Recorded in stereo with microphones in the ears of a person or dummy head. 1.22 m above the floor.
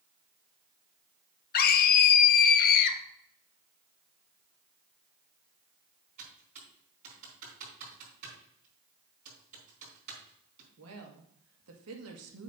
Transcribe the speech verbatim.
Well, the fiddler smoothed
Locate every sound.
1.5 s a scream: 50° left (ahead or behind), 1.2 m
6.2 s typing on a keyboard: 45° right (ahead or behind), 4 m
10.8 s a woman speaking: 80° right, 1.9 m